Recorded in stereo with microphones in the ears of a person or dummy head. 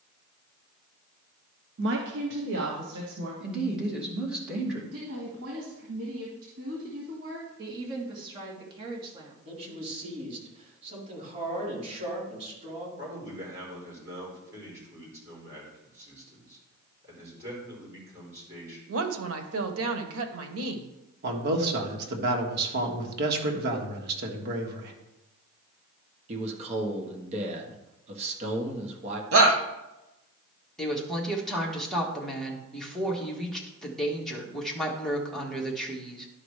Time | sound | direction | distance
1.8 | a woman speaking | 60° right (ahead or behind) | 0.7 m
3.4 | a woman speaking | centre (ahead or behind) | 2.5 m
4.9 | a woman speaking | 80° right | 2.0 m
7.6 | a woman speaking | 20° right (ahead or behind) | 2.5 m
9.4 | a man speaking | 30° right (ahead or behind) | 4 m
13.0 | a man speaking | 10° right (ahead or behind) | 4.5 m
18.9 | a woman speaking | 85° right | 1.1 m
21.2 | a man speaking | 55° right (ahead or behind) | 1.6 m
26.3 | a man speaking | 35° right (ahead or behind) | 1.4 m
29.3 | a shout | 80° right | 1.4 m
30.8 | a woman speaking | 5° left (ahead or behind) | 1.5 m